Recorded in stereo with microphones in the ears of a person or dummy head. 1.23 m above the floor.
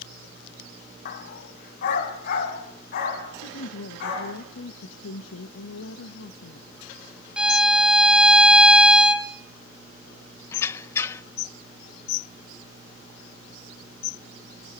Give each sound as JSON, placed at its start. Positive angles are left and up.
{"t": 1.1, "sound": "a dog barking", "side_deg": 55, "distance_m": 1.3}
{"t": 3.4, "sound": "a woman speaking", "side_deg": 80, "distance_m": 1.2}
{"t": 7.4, "sound": "a violin", "side_deg": -5, "distance_m": 0.8}
{"t": 10.5, "sound": "a squeak", "side_deg": 15, "distance_m": 0.5}